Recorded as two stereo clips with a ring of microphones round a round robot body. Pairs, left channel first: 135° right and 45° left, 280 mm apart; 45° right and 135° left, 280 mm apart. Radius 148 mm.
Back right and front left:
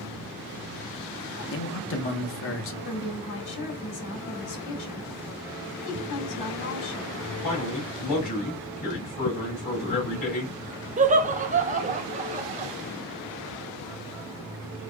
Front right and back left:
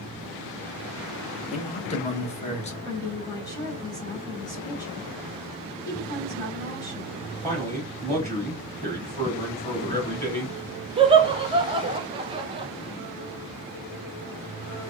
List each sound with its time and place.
1.5 s a man speaking: 105° right, 1.0 m
2.9 s a woman speaking: 120° right, 2.5 m
7.4 s a man speaking: 125° right, 2.5 m
11.0 s laughter: 80° left, 0.8 m